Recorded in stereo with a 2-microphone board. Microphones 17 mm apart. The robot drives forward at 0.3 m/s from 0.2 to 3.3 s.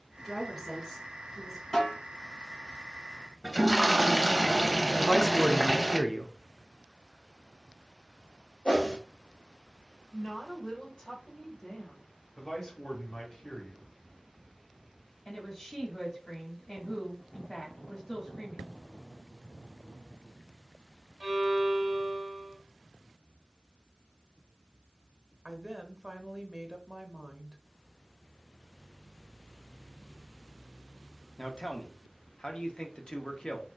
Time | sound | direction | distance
0.2 | a woman speaking | 5° left (ahead or behind) | 2 m
1.7 | a snare drum | 25° left (ahead or behind) | 2.5 m
3.4 | a toilet flushing | 10° right (ahead or behind) | 0.6 m
5.0 | a man speaking | 15° right (ahead or behind) | 0.6 m
8.7 | a whoosh | 65° left (ahead or behind) | 1.0 m
10.1 | a woman speaking | 50° left (ahead or behind) | 1.9 m
12.4 | a man speaking | 40° left (ahead or behind) | 1.5 m
15.2 | a woman speaking | 35° left (ahead or behind) | 2.5 m
21.2 | a violin | 30° right (ahead or behind) | 1.0 m
25.4 | a woman speaking | 40° right (ahead or behind) | 0.7 m
31.4 | a man speaking | 65° left (ahead or behind) | 0.7 m